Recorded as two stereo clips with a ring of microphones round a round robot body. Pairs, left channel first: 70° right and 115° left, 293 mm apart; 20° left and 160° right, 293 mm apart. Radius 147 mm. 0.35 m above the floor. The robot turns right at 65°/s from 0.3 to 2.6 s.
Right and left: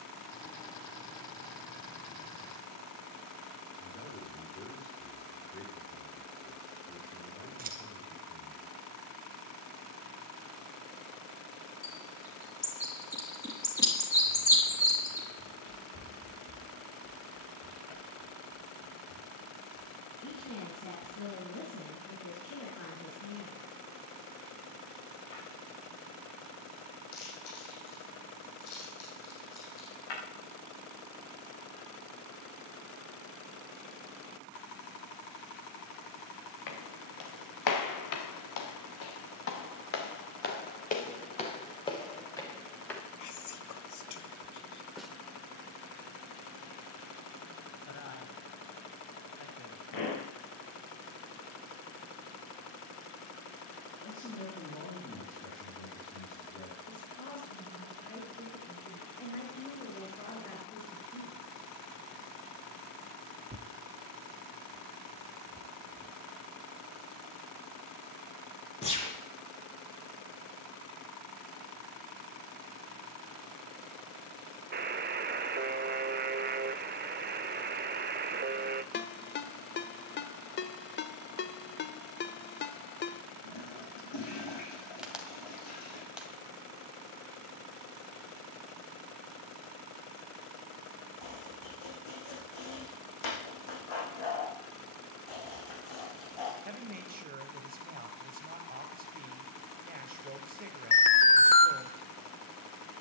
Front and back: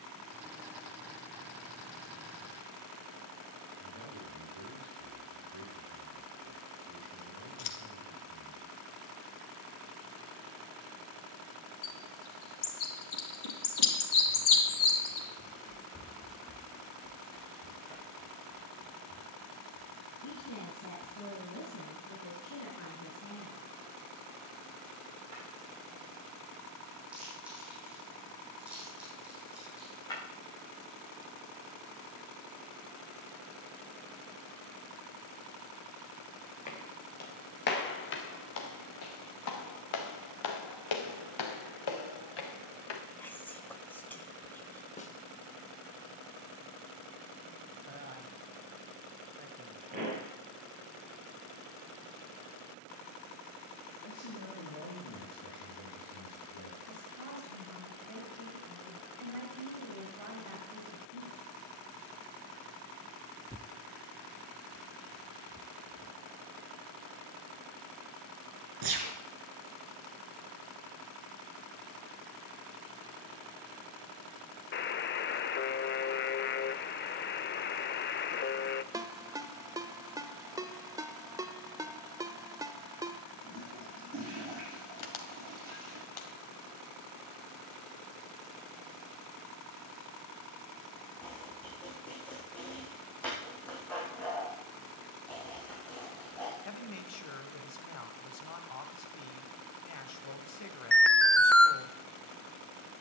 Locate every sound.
3.8 s a man speaking: 125° right, 5.5 m
7.6 s scissors: 50° left, 1.8 m
11.8 s a bird: 10° left, 4 m
15.4 s running footsteps: 60° right, 5.5 m; by 21.2 s 50° right, 2.5 m
20.2 s a woman speaking: 20° right, 4.5 m
25.3 s breaking glass: 120° right, 6.5 m
27.1 s chewing: 70° right, 7.5 m
30.1 s breaking glass: 55° right, 8 m
36.7 s footsteps: 45° right, 3 m; by 43.0 s 20° left, 3 m
43.2 s whispering: 60° right, 1.5 m
45.0 s a snare drum: 25° left, 1.4 m
47.9 s a man speaking: 100° right, 2.5 m
49.9 s a pop: 90° right, 6.5 m
54.0 s a man speaking: 5° right, 5.5 m
56.9 s a woman speaking: 130° right, 6 m
63.5 s tearing paper: 90° left, 0.8 m
68.8 s a gunshot: 135° right, 5.5 m
74.7 s a buzzer: 65° left, 0.6 m
78.9 s a ringtone: 85° right, 0.9 m
83.4 s a toilet flushing: 90° right, 7.5 m
85.0 s a crack: 25° left, 2 m
91.2 s chopping: 65° right, 5.5 m
96.7 s a man speaking: 55° left, 1.9 m
100.9 s an alarm: 60° right, 1.1 m